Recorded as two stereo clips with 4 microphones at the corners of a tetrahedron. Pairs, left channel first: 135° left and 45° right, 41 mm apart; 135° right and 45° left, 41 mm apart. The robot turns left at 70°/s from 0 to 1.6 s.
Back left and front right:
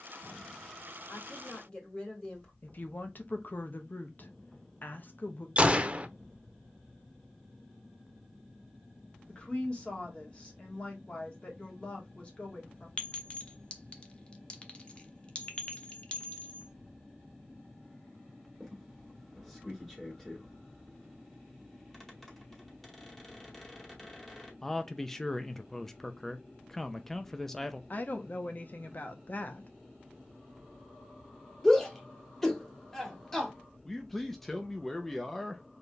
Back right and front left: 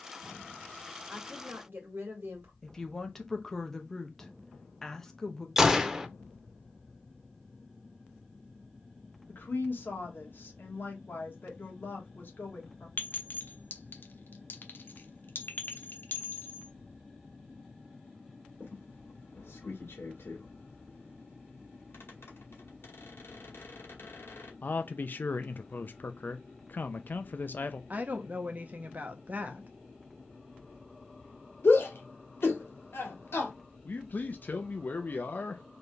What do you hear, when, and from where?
1.1 s a woman speaking: 110° left, 2 m; by 2.5 s 75° left, 2 m
2.6 s a woman speaking: 150° left, 1.0 m
5.6 s a gunshot: 20° right, 0.6 m
9.3 s a woman speaking: 165° right, 1.9 m
13.0 s a clink: 165° right, 0.9 m
18.6 s a squeak: 145° right, 2.0 m
24.6 s a man speaking: 145° right, 0.6 m
27.9 s a woman speaking: 90° left, 1.1 m
31.6 s a shout: 145° right, 1.9 m
33.9 s a man speaking: 145° right, 0.7 m